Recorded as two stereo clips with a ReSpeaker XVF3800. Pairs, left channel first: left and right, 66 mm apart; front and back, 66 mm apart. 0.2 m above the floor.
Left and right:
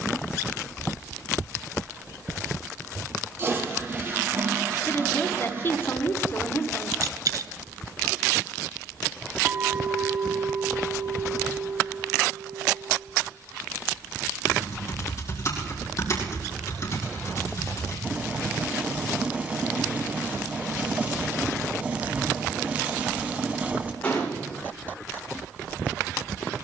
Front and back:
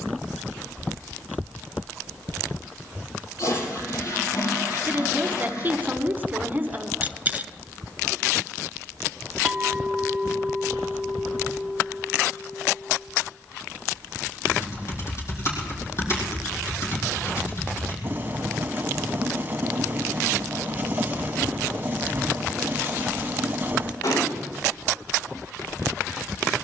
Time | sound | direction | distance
3.4 | a toilet flushing | 35° right | 3.5 m
4.9 | a woman speaking | 125° left | 1.5 m
7.0 | a dropped coin | 115° right | 0.6 m
9.4 | a clink | 130° right | 0.6 m
14.5 | typing on a keyboard | 45° left | 5.5 m
18.0 | boiling | 140° right | 1.3 m
24.0 | a gunshot | 15° left | 8.5 m